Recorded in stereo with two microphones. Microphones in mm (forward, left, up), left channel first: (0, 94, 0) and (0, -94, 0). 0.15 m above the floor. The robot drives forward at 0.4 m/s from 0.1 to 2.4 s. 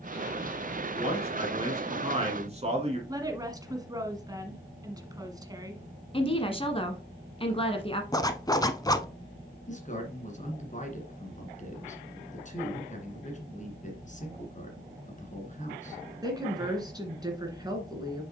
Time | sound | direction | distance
1.0 | a man speaking | 35° right (ahead or behind) | 2.0 m
3.1 | a woman speaking | 20° right (ahead or behind) | 1.2 m
6.1 | a woman speaking | 30° left (ahead or behind) | 1.1 m
8.1 | a zipper | 20° left (ahead or behind) | 0.5 m
9.7 | a man speaking | 40° left (ahead or behind) | 1.9 m
16.2 | a woman speaking | 20° right (ahead or behind) | 2 m